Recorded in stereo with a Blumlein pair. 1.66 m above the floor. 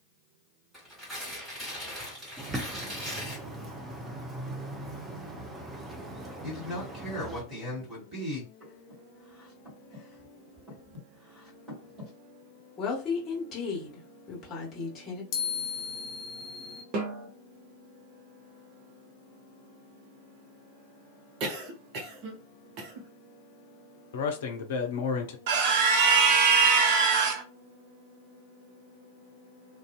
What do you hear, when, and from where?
0.7 s tearing paper: 10° right, 1.6 m
2.4 s a bird: 15° right, 0.6 m
6.4 s a man speaking: 10° right, 1.9 m
8.6 s breathing: 10° right, 1.9 m
12.8 s a woman speaking: 25° left, 1.3 m
15.3 s a chime: 45° left, 0.6 m
16.9 s a snare drum: 40° right, 0.7 m
21.4 s a cough: 40° right, 0.7 m
24.1 s a man speaking: 55° left, 0.6 m
25.5 s a scream: 50° right, 0.6 m